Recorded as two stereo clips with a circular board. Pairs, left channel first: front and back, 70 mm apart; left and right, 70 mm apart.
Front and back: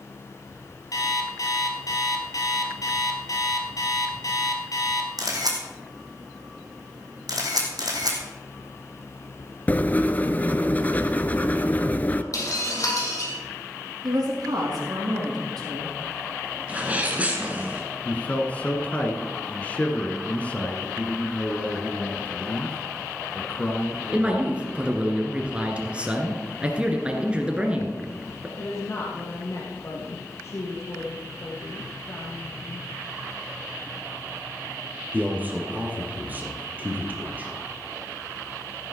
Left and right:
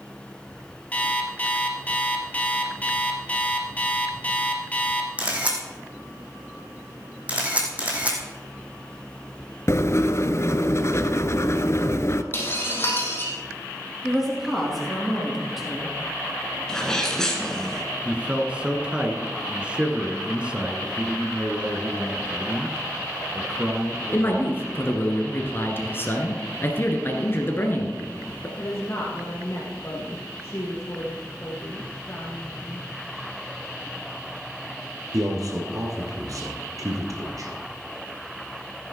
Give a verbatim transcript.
There was a pause for a moment or two. He felt so tight and shivery inside that he didn't know whether he wanted to leave or cry. In my youth, Brother William replied to his son, I feared it might injure the brain. But it is not what I meant, buddy. She retorted coldly, frowning. He also offered himself to the torture.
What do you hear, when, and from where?
0.9 s an alarm clock: 20° left, 1.8 m
5.2 s a camera shutter: 160° right, 3 m
9.7 s writing: 60° left, 0.6 m
12.3 s breaking glass: 35° left, 3 m
14.0 s a woman speaking: straight behind, 5 m
16.7 s a sneeze: 155° left, 1.4 m
18.1 s a man speaking: 40° right, 1.6 m
24.1 s a man speaking: 120° left, 2 m
28.6 s a woman speaking: 35° left, 3 m
35.1 s a man speaking: 115° right, 2.5 m